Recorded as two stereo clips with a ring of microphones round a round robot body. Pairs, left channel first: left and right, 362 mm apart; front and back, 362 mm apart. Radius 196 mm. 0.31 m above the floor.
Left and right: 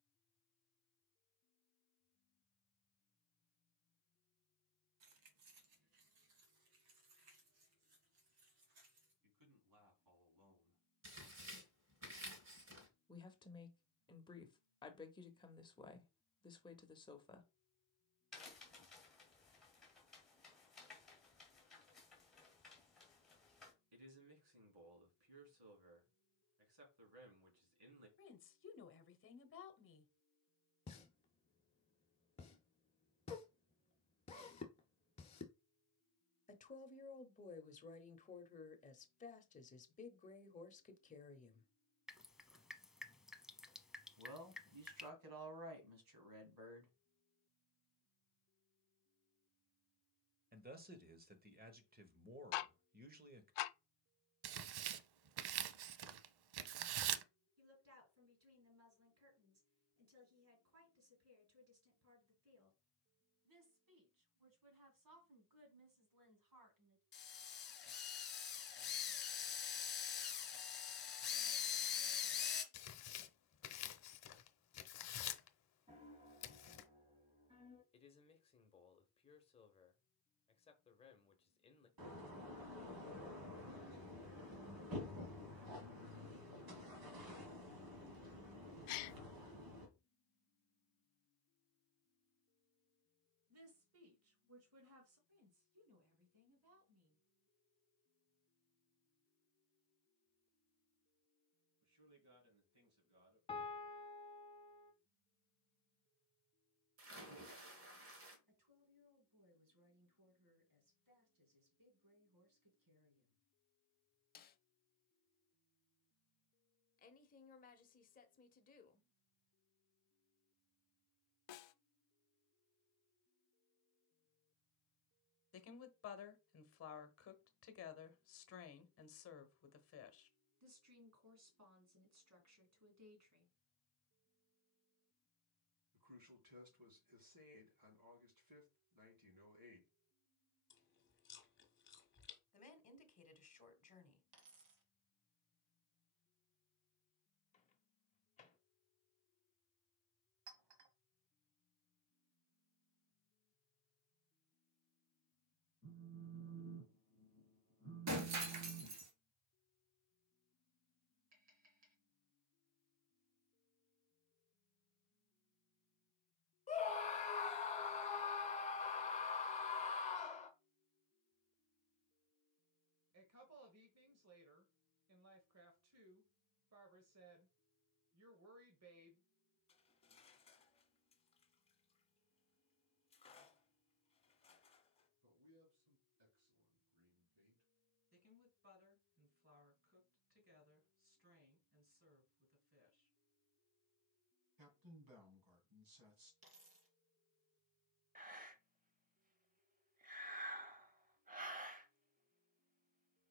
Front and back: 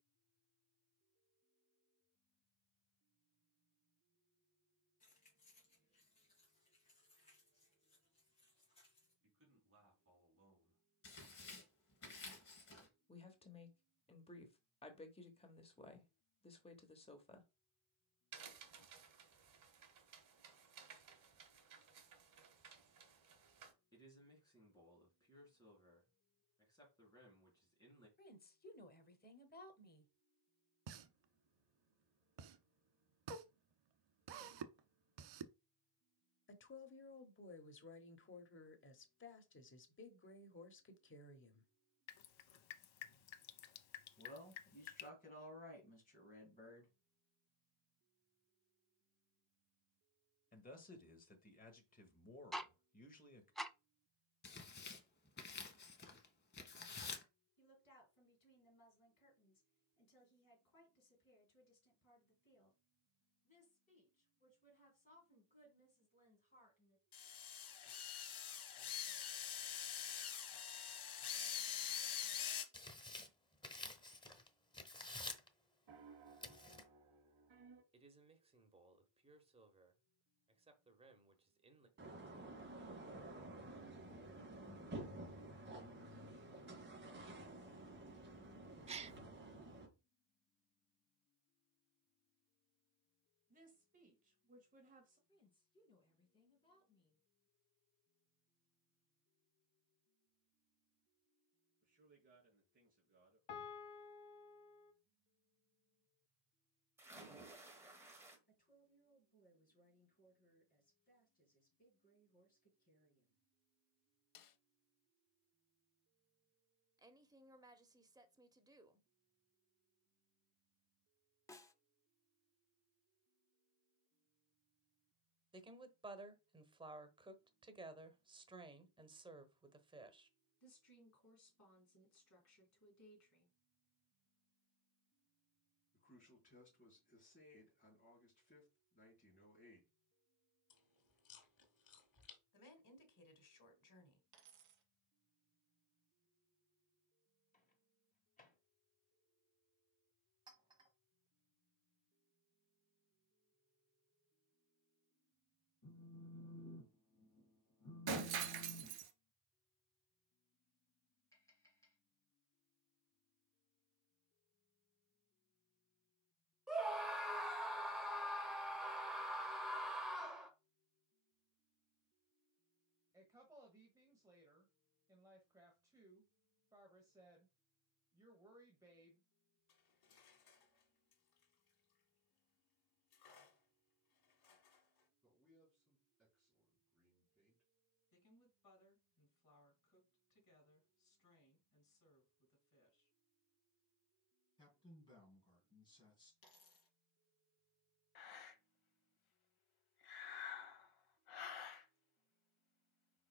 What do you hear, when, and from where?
5.0 s keys jangling: 70° right, 1.3 m; by 9.1 s 75° right, 3.5 m
9.2 s a man speaking: 125° right, 3.5 m
11.0 s tearing paper: 45° right, 3.5 m
13.1 s a woman speaking: 40° left, 1.0 m
18.3 s a crack: straight behind, 1.9 m
23.9 s a man speaking: 80° right, 3.5 m
28.2 s a woman speaking: 50° left, 1.3 m
30.9 s a pop: 165° left, 0.8 m
36.5 s a woman speaking: 35° left, 1.2 m
42.1 s dripping: straight ahead, 0.8 m
44.2 s a man speaking: 70° right, 2 m
50.5 s a man speaking: 50° right, 1.1 m
52.5 s ticking: 90° left, 0.5 m
54.4 s tearing paper: 65° right, 0.6 m
57.6 s a woman speaking: 50° right, 4 m
63.5 s a woman speaking: 70° right, 3 m
67.1 s a drill: 30° left, 2 m
72.7 s tearing paper: 75° left, 1.0 m
75.9 s a piano: 165° right, 1.0 m
77.9 s a man speaking: 135° left, 1.1 m
82.0 s a door slam: 120° right, 2 m
88.9 s a gasp: 105° left, 0.5 m
93.5 s a woman speaking: 120° right, 1.2 m
95.3 s a woman speaking: 75° right, 3.5 m
101.8 s a man speaking: 110° right, 3 m
103.5 s a piano: 15° left, 1.1 m
107.0 s a splash: 100° right, 1.3 m
108.5 s a woman speaking: 70° right, 3.5 m
114.3 s a snare drum: 25° left, 0.7 m
117.0 s a woman speaking: 115° left, 0.9 m
121.5 s a snare drum: 80° left, 0.7 m
125.5 s a woman speaking: 110° left, 1.0 m
130.6 s a woman speaking: 50° right, 3 m
135.9 s a man speaking: 70° right, 3.5 m
140.7 s chewing: 30° left, 1.9 m
142.5 s a woman speaking: 25° left, 2 m
144.3 s a dropped coin: 135° right, 1.2 m
147.5 s a microwave: 45° left, 1.1 m
150.5 s a clink: 105° right, 1.4 m
155.8 s a phone buzzing: 40° right, 3 m
158.1 s breaking glass: 140° right, 1.0 m
161.3 s tapping: 80° right, 3 m
166.7 s a scream: 95° left, 1.3 m
173.1 s a woman speaking: 105° right, 1.1 m
179.7 s cutlery clinking: 15° left, 1.7 m
185.2 s a man speaking: 90° right, 3.5 m
188.1 s a woman speaking: 40° right, 3 m
194.6 s a man speaking: 80° right, 3 m
196.4 s a dropped coin: 40° right, 3.5 m
198.2 s breathing: 25° right, 0.8 m